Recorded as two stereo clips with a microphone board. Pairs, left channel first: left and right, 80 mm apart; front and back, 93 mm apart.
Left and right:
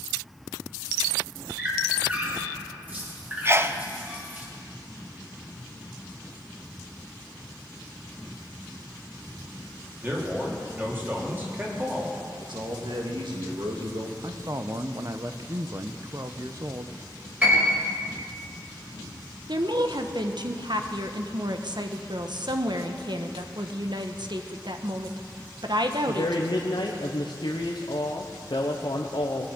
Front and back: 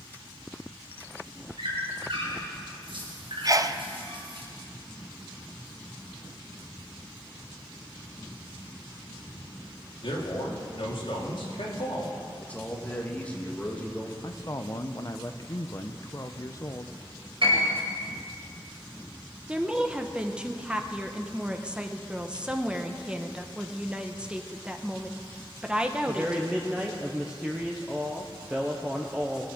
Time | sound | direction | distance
1.6 | a squeak | 160° right | 5 m
3.5 | a sneeze | 140° right | 0.7 m
10.0 | a man speaking | 25° right | 3 m
12.4 | a man speaking | 75° right | 2 m
14.2 | a man speaking | 50° right | 0.7 m
17.4 | a piano | 160° right | 5 m
19.5 | a woman speaking | 100° right | 1.1 m
26.1 | a man speaking | 100° left | 1.0 m